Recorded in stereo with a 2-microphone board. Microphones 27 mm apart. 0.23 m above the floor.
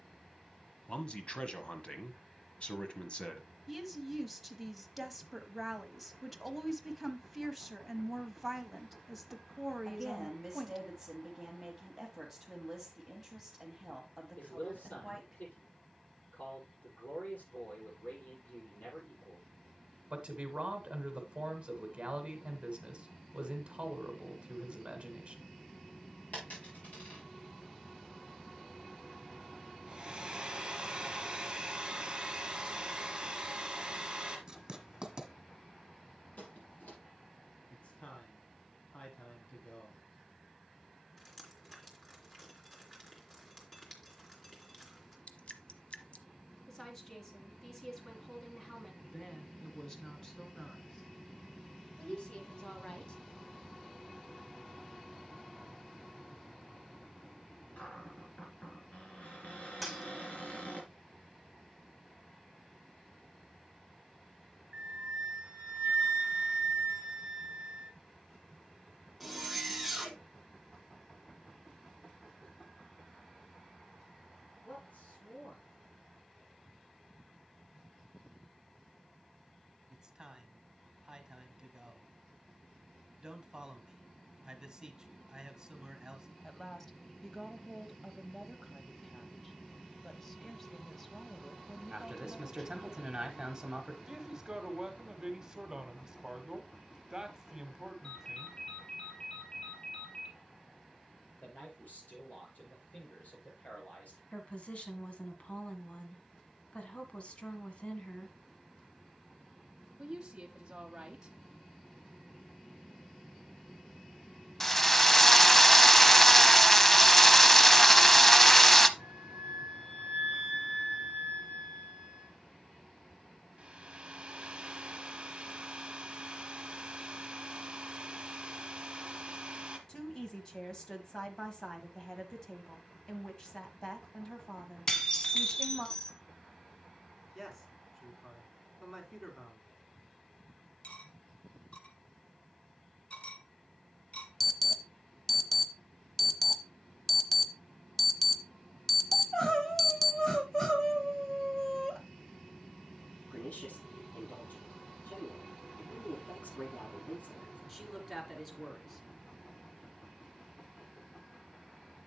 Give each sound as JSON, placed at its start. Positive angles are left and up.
{"t": 0.9, "sound": "a man speaking", "side_deg": 40, "distance_m": 1.2}
{"t": 3.7, "sound": "a woman speaking", "side_deg": 5, "distance_m": 1.2}
{"t": 9.8, "sound": "a woman speaking", "side_deg": -5, "distance_m": 1.4}
{"t": 14.4, "sound": "a man speaking", "side_deg": 70, "distance_m": 7.5}
{"t": 20.1, "sound": "a man speaking", "side_deg": -25, "distance_m": 1.5}
{"t": 26.3, "sound": "a dropped coin", "side_deg": 60, "distance_m": 5.0}
{"t": 29.9, "sound": "a hair dryer", "side_deg": -25, "distance_m": 2.5}
{"t": 34.5, "sound": "writing", "side_deg": -25, "distance_m": 1.7}
{"t": 36.4, "sound": "a squeak", "side_deg": 65, "distance_m": 5.5}
{"t": 37.7, "sound": "a man speaking", "side_deg": 50, "distance_m": 1.5}
{"t": 41.2, "sound": "dripping", "side_deg": 5, "distance_m": 3.0}
{"t": 45.3, "sound": "dripping", "side_deg": 50, "distance_m": 0.8}
{"t": 46.7, "sound": "a woman speaking", "side_deg": 15, "distance_m": 2.5}
{"t": 49.0, "sound": "a woman speaking", "side_deg": 20, "distance_m": 2.5}
{"t": 52.0, "sound": "a woman speaking", "side_deg": 35, "distance_m": 1.8}
{"t": 57.8, "sound": "a cupboard door", "side_deg": 65, "distance_m": 3.5}
{"t": 59.8, "sound": "a dropped coin", "side_deg": 0, "distance_m": 3.0}
{"t": 64.7, "sound": "a flute", "side_deg": -35, "distance_m": 1.2}
{"t": 69.2, "sound": "a zipper", "side_deg": -5, "distance_m": 1.6}
{"t": 74.6, "sound": "a man speaking", "side_deg": 70, "distance_m": 4.0}
{"t": 79.9, "sound": "a man speaking", "side_deg": -25, "distance_m": 1.7}
{"t": 86.4, "sound": "a woman speaking", "side_deg": 10, "distance_m": 1.1}
{"t": 91.9, "sound": "a man speaking", "side_deg": -20, "distance_m": 1.3}
{"t": 94.1, "sound": "a man speaking", "side_deg": -20, "distance_m": 1.5}
{"t": 98.0, "sound": "a ringtone", "side_deg": 40, "distance_m": 4.5}
{"t": 101.4, "sound": "a man speaking", "side_deg": 70, "distance_m": 5.5}
{"t": 104.3, "sound": "a woman speaking", "side_deg": 50, "distance_m": 1.8}
{"t": 110.0, "sound": "a woman speaking", "side_deg": -20, "distance_m": 1.0}
{"t": 114.6, "sound": "a drill", "side_deg": 15, "distance_m": 0.5}
{"t": 119.0, "sound": "a flute", "side_deg": 65, "distance_m": 5.0}
{"t": 123.6, "sound": "a hair dryer", "side_deg": -35, "distance_m": 1.7}
{"t": 129.9, "sound": "a woman speaking", "side_deg": 30, "distance_m": 1.5}
{"t": 134.9, "sound": "dishes clattering", "side_deg": 25, "distance_m": 1.2}
{"t": 137.3, "sound": "a man speaking", "side_deg": 10, "distance_m": 3.0}
{"t": 140.8, "sound": "cutlery clinking", "side_deg": 50, "distance_m": 1.1}
{"t": 144.4, "sound": "an alarm", "side_deg": 10, "distance_m": 1.1}
{"t": 149.1, "sound": "crying", "side_deg": 20, "distance_m": 1.3}
{"t": 153.3, "sound": "a woman speaking", "side_deg": 80, "distance_m": 6.5}
{"t": 157.7, "sound": "a woman speaking", "side_deg": 10, "distance_m": 3.0}